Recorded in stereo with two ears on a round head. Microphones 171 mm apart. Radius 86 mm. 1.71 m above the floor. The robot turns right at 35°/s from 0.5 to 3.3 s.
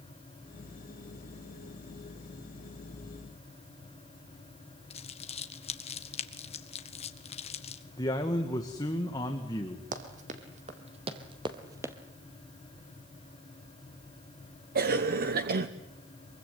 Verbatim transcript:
The island was soon on view.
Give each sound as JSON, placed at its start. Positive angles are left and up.
{"t": 4.9, "sound": "crumpling", "side_deg": 30, "distance_m": 1.7}
{"t": 8.0, "sound": "a man speaking", "side_deg": 20, "distance_m": 1.9}
{"t": 9.9, "sound": "running footsteps", "side_deg": -40, "distance_m": 3.0}
{"t": 14.8, "sound": "a cough", "side_deg": -55, "distance_m": 1.2}